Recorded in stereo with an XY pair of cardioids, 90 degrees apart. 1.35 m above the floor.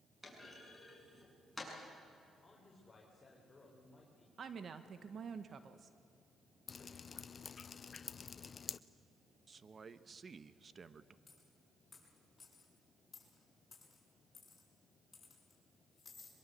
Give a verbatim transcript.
I may now think of my own troubles. So I see, stammered.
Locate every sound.
0.2 s a clunk: straight ahead, 7 m
2.4 s a man speaking: 25° left, 4.5 m
4.4 s a woman speaking: 55° right, 1.5 m
6.7 s dripping: 45° left, 0.7 m
9.5 s a man speaking: 40° right, 1.1 m
11.3 s a dropped coin: 35° left, 7.5 m